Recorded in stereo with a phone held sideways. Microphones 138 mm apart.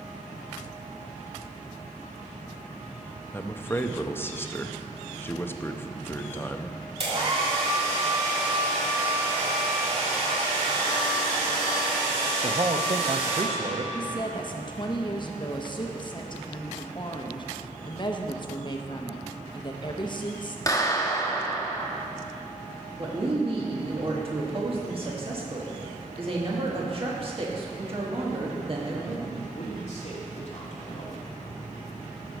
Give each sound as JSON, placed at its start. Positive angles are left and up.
{"t": 3.3, "sound": "a man speaking", "side_deg": 15, "distance_m": 0.5}
{"t": 7.0, "sound": "a hair dryer", "side_deg": -45, "distance_m": 2.0}
{"t": 12.4, "sound": "a man speaking", "side_deg": -45, "distance_m": 0.6}
{"t": 13.9, "sound": "a woman speaking", "side_deg": 35, "distance_m": 0.8}
{"t": 20.7, "sound": "a clap", "side_deg": 25, "distance_m": 0.9}
{"t": 23.0, "sound": "a woman speaking", "side_deg": -40, "distance_m": 1.6}
{"t": 29.5, "sound": "a man speaking", "side_deg": 55, "distance_m": 2.5}